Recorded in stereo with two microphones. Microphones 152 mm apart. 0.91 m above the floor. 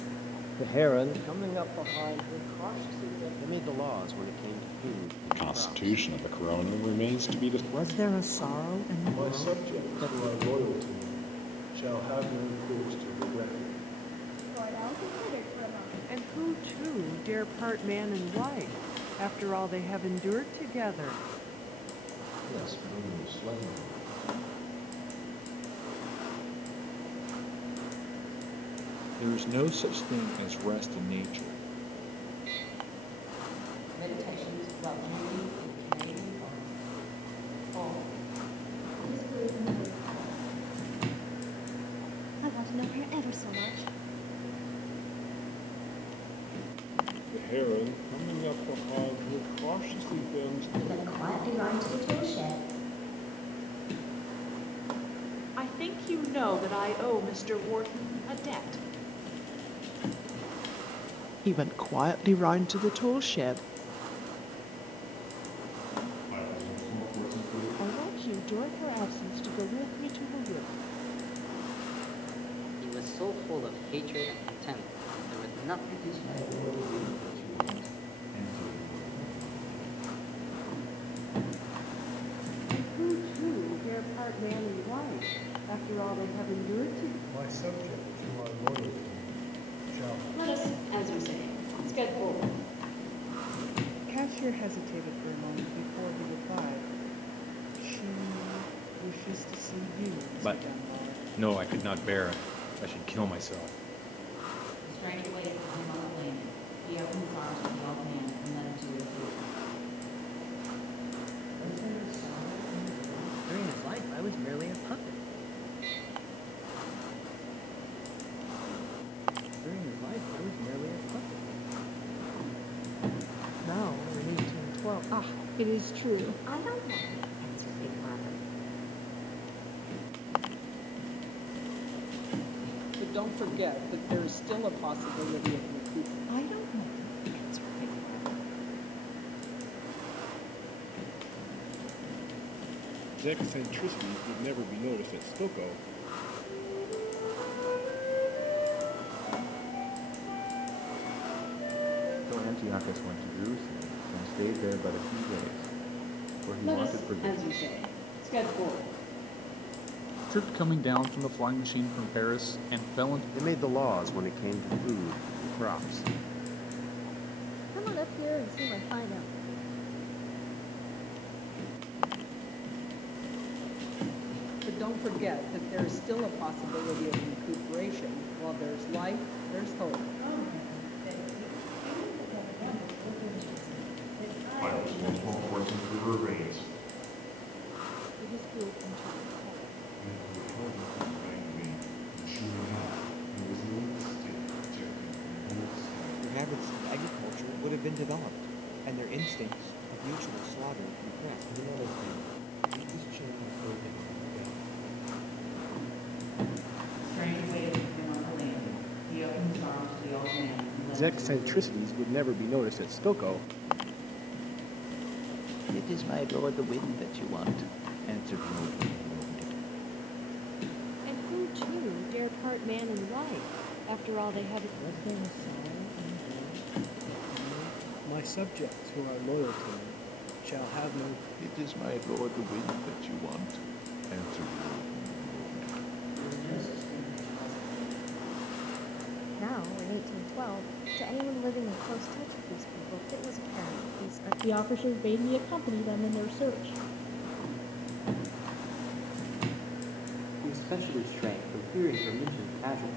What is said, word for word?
The heron, coming up behind him, cautiously they made the laws when it came to food. The constitution of the corona remains to be discussed. Was there a sorrow in the world? My subjects who are loyal to me shall have no cause to regret me. Lord, I'll consider for a moment. And who, too, dare part man and wife, after all they have endured together? Yes, but only a slave. There is no such thing as rest in nature. Meditations about beauty in Canadian art. All. I want to know her ever so much. The heron, coming up behind her, cautiously bends. He went quietly round to the tool shed. I think you know that I owe Mister Wharton a debt. He went quietly round to the tool shed. I want you, during her absence, to go with me to her room. He was so full of hatred and contempt that there was nothing. It is my lord will that you want. Enter your room, my lady. And who, too, dare part man and wife, after all they have endured to... My subjects who are loyal to me shall have... Let us, as we say, scud forward. The cashier hesitated for a moment before he replied. She wishes to see you, Mister But, Dunbar. No, I could not bear it. I should kill myself. The stranger waited for him on the landing. He opened his arms to the old man and led him to his seat. Was there a sorrow in the world? During his life, I was merely a puppet. During his life, I was merely a puppet. Now, in eighteen twelve... Ah, it is true. I don't know, answered Big Brother. But don't forget that there is still a possibility of recoupment. I don't know, answered Big Brother. His eccentricities would never be noticed at Stokoe. So Antiochus went to Jerusalem and stayed there but a few days, for he Let wanted us, provisions. As you say, scud forward. Tripped coming down from the flying machine from Paris and fell into... They made the laws when it came to food and crops. Come on up here and see my fine elk. But don't forget that there is still a possibility of recuperation. While there's life, there's hope. Oh, heavens, Betty, you must have had wonderful adventures. But I... I was once more poisoned through her veins. It is good until you're cold. Then who held up his right wing, and sure enough, there was a little stick projecting from both sides. Their habits of agriculture would have been developed, and their instincts of mutual slaughter repressed. And another thing, leave this channel open when you go. The stranger waited for him on the landing. He opened his arms to the old man and led his eccentricities would never be noticed at Stokoe. It is my lord the wind that you want, answered the old woman who opened it. And who, too, dare part man and wife, after all they have... Was there a sorrow in the world that no... My subjects who are loyal to me shall have no... It is my lord the wind that you want, answered the old woman who opened it. There is no such thing as rest in nature. Now, in eighteen twelve, to anyone living in close touch with these people, it was apparent that these... Un- the officers bade me accompany them in their search. We especially shrank from hearing her mention casually.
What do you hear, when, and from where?
0.6 s a man speaking: 35° left (ahead or behind), 0.6 m; by 3.3 s 25° right (ahead or behind), 3.5 m
3.4 s a man speaking: 35° right (ahead or behind), 0.6 m
5.2 s a man speaking: 45° left (ahead or behind), 1.2 m
7.7 s a woman speaking: 15° left (ahead or behind), 1.0 m
9.1 s a man speaking: 35° right (ahead or behind), 4 m
14.5 s a woman speaking: 40° right (ahead or behind), 1.7 m
16.1 s a woman speaking: 15° right (ahead or behind), 0.6 m
22.5 s a man speaking: 30° right (ahead or behind), 4 m
29.2 s a man speaking: 40° right (ahead or behind), 1.0 m
34.0 s a woman speaking: 25° right (ahead or behind), 7 m
39.0 s a woman speaking: 30° right (ahead or behind), 7.5 m
42.4 s a woman speaking: 55° right (ahead or behind), 1.3 m
47.3 s a man speaking: 55° left (ahead or behind), 1.3 m
50.8 s a woman speaking: 5° right (ahead or behind), 6 m
55.6 s a woman speaking: centre (ahead or behind), 3 m
61.5 s a woman speaking: centre (ahead or behind), 0.5 m
66.3 s a man speaking: 70° left (ahead or behind), 9.5 m
67.8 s a woman speaking: 40° left (ahead or behind), 1.1 m
72.8 s a man speaking: 5° right (ahead or behind), 2.5 m
75.9 s a man speaking: 75° left (ahead or behind), 6.5 m
82.7 s a woman speaking: 30° left (ahead or behind), 1.9 m
87.3 s a man speaking: 20° right (ahead or behind), 4.5 m
90.4 s a woman speaking: 45° left (ahead or behind), 4 m
94.1 s a woman speaking: 60° right (ahead or behind), 1.1 m
100.4 s a man speaking: centre (ahead or behind), 0.9 m
104.9 s a woman speaking: 35° left (ahead or behind), 9 m
111.6 s a woman speaking: 60° right (ahead or behind), 6 m
113.5 s a man speaking: 10° right (ahead or behind), 1.1 m
119.6 s a man speaking: 10° right (ahead or behind), 1.1 m
123.6 s a woman speaking: 30° left (ahead or behind), 1.1 m
125.1 s a woman speaking: 35° right (ahead or behind), 0.7 m
126.5 s a woman speaking: 15° left (ahead or behind), 3.5 m
133.0 s a woman speaking: 35° right (ahead or behind), 1.4 m
136.3 s a woman speaking: 55° left (ahead or behind), 1.4 m
143.2 s a man speaking: 60° right (ahead or behind), 0.9 m
146.4 s a flute: 40° left (ahead or behind), 4 m
152.3 s a man speaking: 35° right (ahead or behind), 1.2 m
156.6 s a woman speaking: 55° left (ahead or behind), 2.5 m
160.3 s a man speaking: 30° left (ahead or behind), 0.8 m
163.3 s a man speaking: 20° left (ahead or behind), 0.6 m
167.7 s a woman speaking: 25° left (ahead or behind), 0.6 m
174.7 s a woman speaking: centre (ahead or behind), 1.4 m
180.2 s a woman speaking: 75° right (ahead or behind), 6 m
184.6 s a man speaking: 10° right (ahead or behind), 9 m
188.2 s a woman speaking: 40° right (ahead or behind), 1.0 m
189.9 s a man speaking: 80° left, 9.5 m
196.2 s a man speaking: 50° right (ahead or behind), 0.7 m
201.5 s a man speaking: 85° right, 2.5 m
207.0 s a woman speaking: 60° left (ahead or behind), 6.5 m
210.9 s a man speaking: 25° right (ahead or behind), 0.6 m
215.7 s a man speaking: 5° left (ahead or behind), 0.8 m
221.1 s a woman speaking: 40° right (ahead or behind), 0.7 m
224.8 s a woman speaking: 60° left (ahead or behind), 0.7 m
228.1 s a man speaking: 70° left (ahead or behind), 0.9 m
231.4 s a man speaking: centre (ahead or behind), 0.9 m
236.2 s a man speaking: 50° left (ahead or behind), 9 m
239.4 s a woman speaking: 20° left (ahead or behind), 0.9 m
244.4 s a woman speaking: 40° left (ahead or behind), 0.9 m
250.4 s a man speaking: 20° right (ahead or behind), 2.0 m